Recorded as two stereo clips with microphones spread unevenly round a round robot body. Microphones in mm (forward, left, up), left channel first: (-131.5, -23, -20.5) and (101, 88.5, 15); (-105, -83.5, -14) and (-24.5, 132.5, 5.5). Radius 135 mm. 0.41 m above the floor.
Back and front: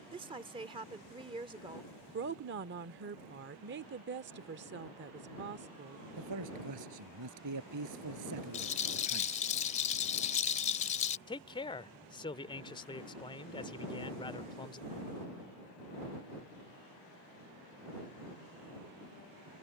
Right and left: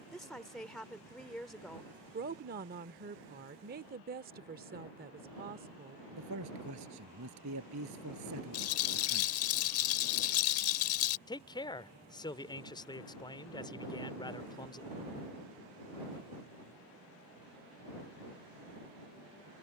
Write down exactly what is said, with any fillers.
This, I say, happened three years ago. Brognon, on her part, made the best of herself that was possible. The first question must be a peaceful settlement of the Take care, Sylvie anxiously exclaimed as he began rather clumsily.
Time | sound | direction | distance
0.1 | a woman speaking | 40° right | ?
2.1 | a woman speaking | 45° left | ?
6.2 | a man speaking | 35° left | ?
8.5 | a rattle | 95° right | ?
11.3 | a man speaking | 140° right | ?